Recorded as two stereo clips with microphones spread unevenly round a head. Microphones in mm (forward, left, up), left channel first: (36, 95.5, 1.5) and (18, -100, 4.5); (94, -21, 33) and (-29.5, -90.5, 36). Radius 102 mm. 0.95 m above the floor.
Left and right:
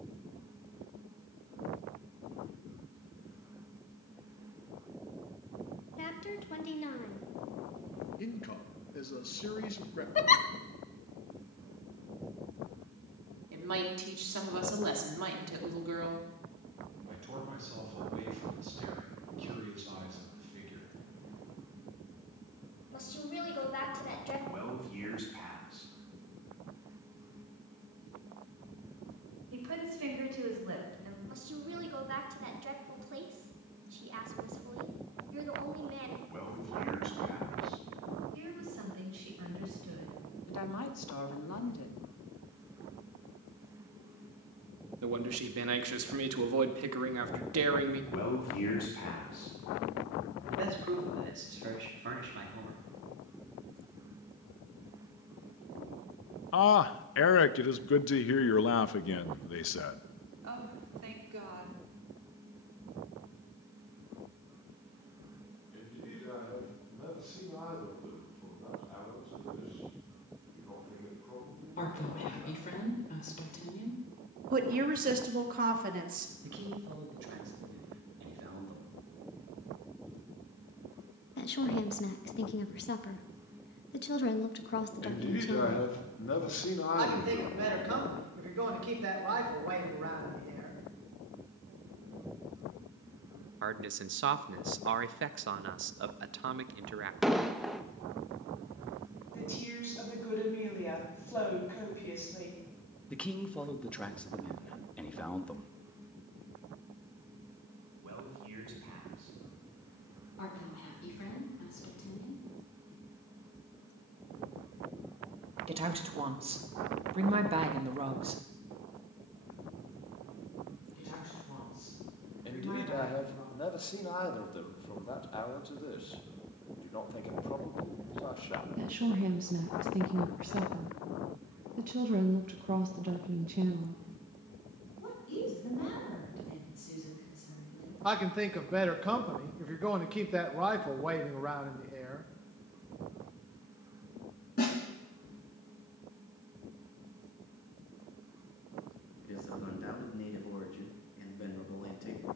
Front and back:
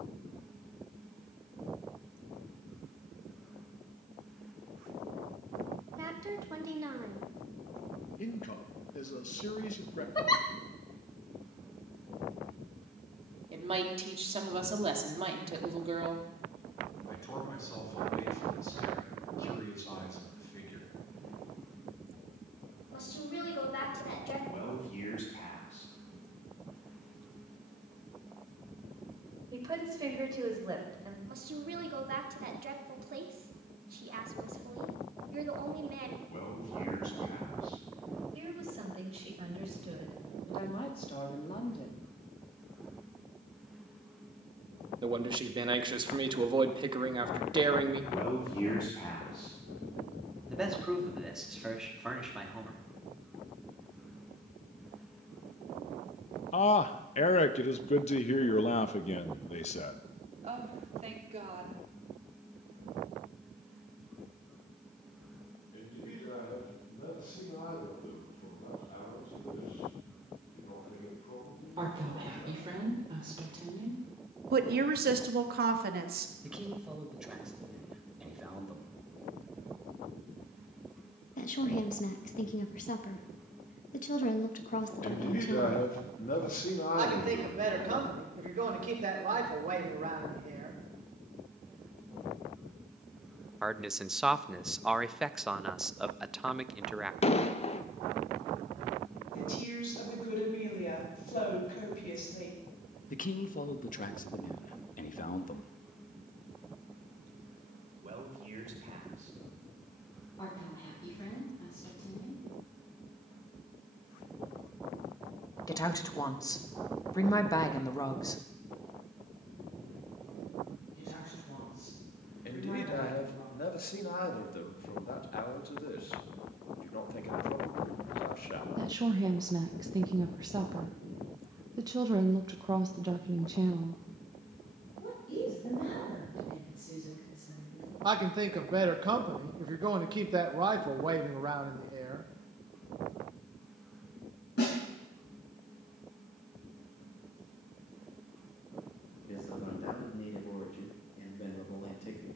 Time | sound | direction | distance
6.0 | a woman speaking | 140° left | 1.3 m
8.2 | a man speaking | 50° left | 1.4 m
10.2 | a giggle | 80° left | 0.5 m
13.5 | a woman speaking | 100° right | 2.5 m
17.1 | a man speaking | 40° right | 6 m
22.9 | a woman speaking | 35° left | 4.5 m
24.5 | a man speaking | 5° right | 8.5 m
29.5 | a woman speaking | 85° right | 5 m
31.3 | a woman speaking | 135° right | 2.5 m
36.3 | a man speaking | 5° right | 6 m
38.3 | a woman speaking | 105° right | 5 m
40.5 | a woman speaking | 90° left | 1.5 m
45.0 | a man speaking | 90° right | 1.4 m
48.1 | a man speaking | 100° left | 1.8 m
50.5 | a man speaking | 65° right | 2.5 m
56.5 | a man speaking | 75° left | 0.6 m
60.4 | a woman speaking | 105° right | 3 m
65.7 | a man speaking | 5° right | 6 m
71.8 | a woman speaking | 140° left | 3 m
74.5 | a woman speaking | 150° right | 1.5 m
76.4 | a man speaking | 65° right | 4 m
81.4 | a woman speaking | 55° left | 1.1 m
85.0 | a man speaking | 65° left | 2 m
87.0 | a man speaking | 120° right | 4 m
93.6 | a man speaking | 65° right | 0.7 m
97.2 | an explosion | 5° right | 0.8 m
99.3 | a woman speaking | 5° left | 7.5 m
103.1 | a man speaking | straight ahead | 1.1 m
108.0 | a man speaking | 115° right | 4 m
110.4 | a woman speaking | 100° left | 6.5 m
115.7 | a woman speaking | 35° right | 1.4 m
120.9 | a woman speaking | 85° left | 6.5 m
122.5 | a man speaking | 20° left | 1.7 m
128.8 | a woman speaking | 100° right | 0.9 m
135.0 | a woman speaking | 80° left | 7 m
138.0 | a man speaking | straight behind | 0.9 m
144.6 | a snare drum | 40° left | 7.5 m
149.2 | a man speaking | 75° left | 1.9 m